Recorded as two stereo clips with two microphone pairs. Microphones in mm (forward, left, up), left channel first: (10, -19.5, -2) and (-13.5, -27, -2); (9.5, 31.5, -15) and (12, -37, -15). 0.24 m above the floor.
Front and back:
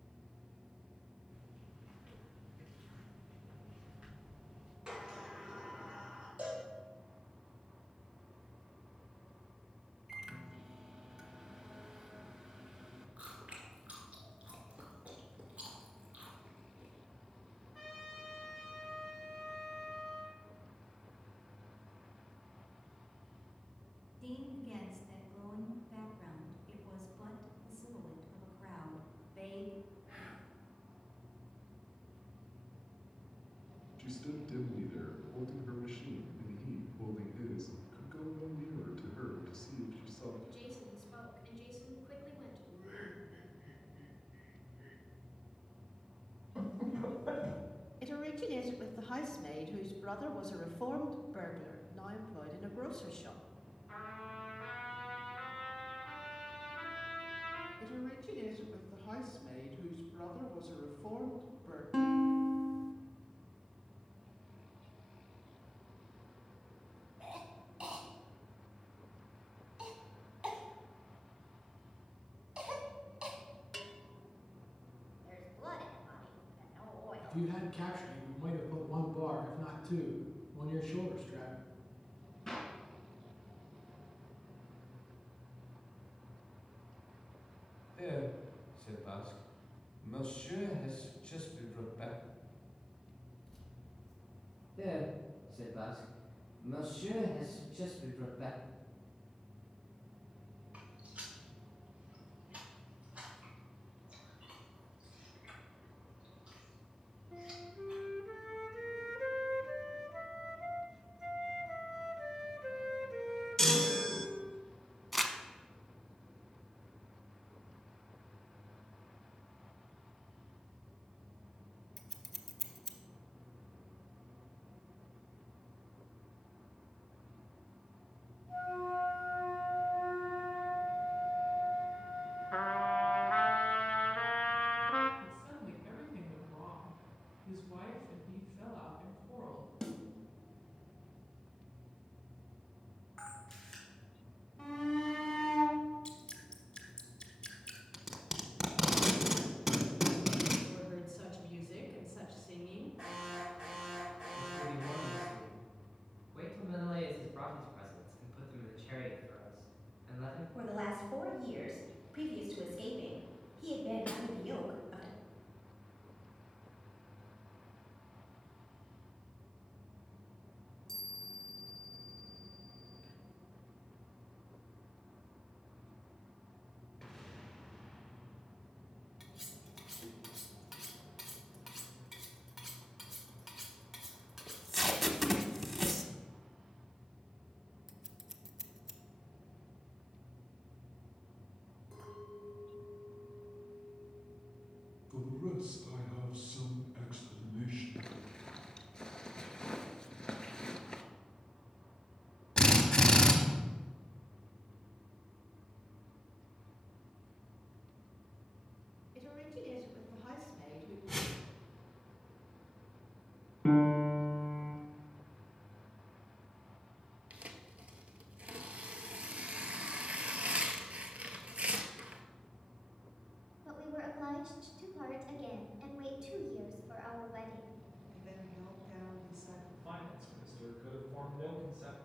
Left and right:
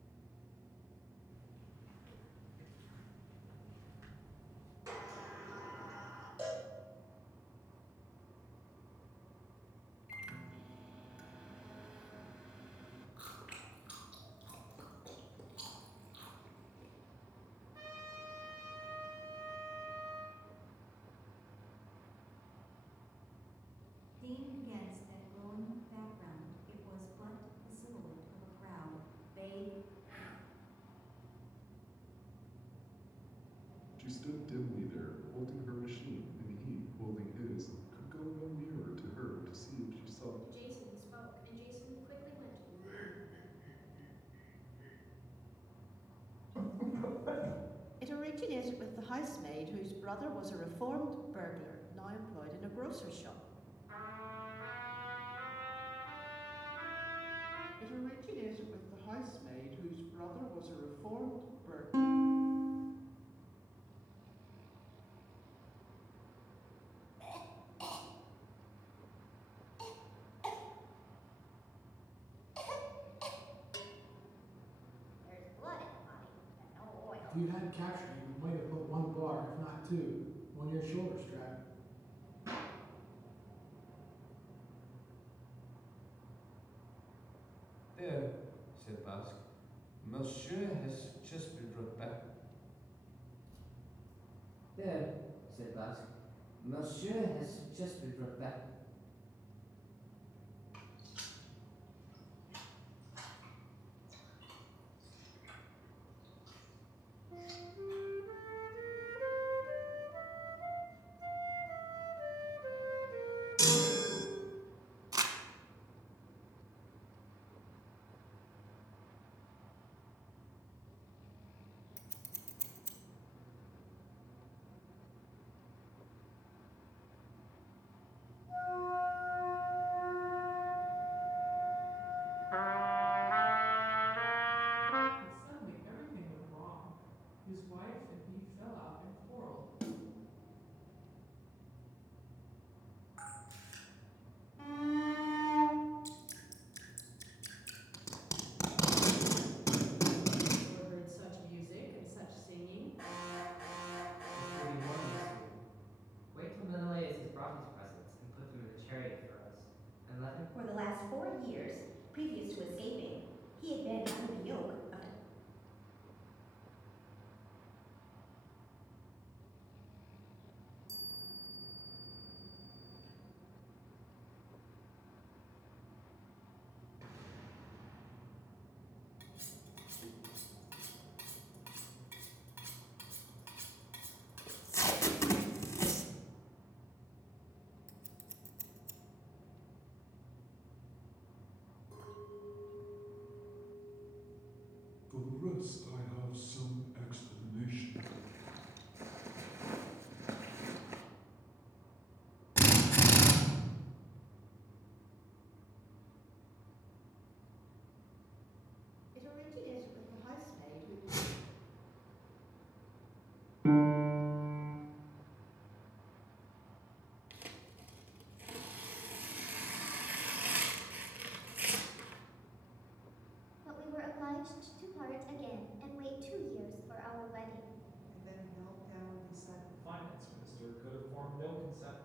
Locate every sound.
1.3 s footsteps: 155° right, 4 m; by 4.7 s 125° right, 4.5 m
4.9 s a sliding door: 115° right, 3 m
6.4 s a cowbell: 160° right, 3.5 m
10.1 s a microwave: 150° right, 0.9 m
13.2 s chewing: 160° right, 1.9 m
17.7 s a trumpet: 85° right, 2.5 m
24.2 s a woman speaking: 65° right, 1.9 m
30.1 s whispering: 155° right, 2.5 m
34.0 s a man speaking: 20° right, 1.4 m
40.4 s a woman speaking: 65° right, 2.5 m
42.7 s laughter: 140° right, 3.5 m
46.5 s laughter: 125° right, 1.5 m
48.0 s a woman speaking: 10° right, 1.0 m
53.9 s a trumpet: 85° right, 2.5 m
57.8 s a woman speaking: 40° right, 1.2 m
61.9 s a guitar: 85° right, 0.7 m
67.2 s a cough: 170° left, 1.6 m
73.7 s a bell: 110° left, 0.6 m
75.2 s a woman speaking: 60° left, 1.5 m
77.2 s a man speaking: 50° right, 3 m
82.5 s a clap: 50° right, 3 m
88.0 s a man speaking: 25° left, 1.3 m
93.4 s keys jangling: 60° right, 3 m
94.8 s a man speaking: 95° right, 1.9 m
100.7 s footsteps: 170° right, 1.9 m; by 108.0 s 110° right, 4.5 m
107.3 s a flute: 90° right, 0.6 m
113.6 s a chime: 90° left, 0.8 m
115.1 s crumpling: 75° right, 0.6 m
122.0 s scissors: 110° left, 0.6 m
128.5 s a flute: 115° right, 3 m
132.5 s a trumpet: 40° left, 0.6 m
135.2 s a woman speaking: 65° right, 3.5 m
139.8 s a snare drum: 55° left, 0.7 m
143.2 s a camera shutter: 50° right, 2.5 m
144.6 s a shout: 30° left, 1.5 m
146.1 s dripping: 55° left, 0.9 m
147.9 s tape being pulled: 125° left, 0.7 m
150.7 s a woman speaking: 70° right, 2.5 m
153.0 s an alarm: 165° right, 3 m
154.3 s a man speaking: 90° right, 2 m
160.6 s a woman speaking: 130° right, 1.5 m
164.1 s a snare drum: straight ahead, 0.9 m
170.9 s a chime: 50° right, 2.5 m
177.0 s an explosion: 65° right, 3 m
179.2 s cutlery clinking: 100° right, 0.8 m
184.5 s tape being pulled: 110° left, 0.6 m
187.9 s scissors: 100° right, 0.5 m
191.9 s a clink: 75° right, 3 m
195.1 s a man speaking: 150° right, 2.5 m
197.9 s a zipper: 40° right, 0.6 m
202.6 s a drill: 55° left, 0.9 m
209.2 s a woman speaking: 85° right, 2.5 m
211.1 s a whoosh: 105° left, 0.7 m
213.7 s a piano: 30° right, 1.6 m
217.3 s tearing paper: 150° right, 0.7 m
223.7 s a woman speaking: 155° right, 1.8 m
228.1 s a woman speaking: 95° right, 3 m
229.7 s a man speaking: 120° right, 3 m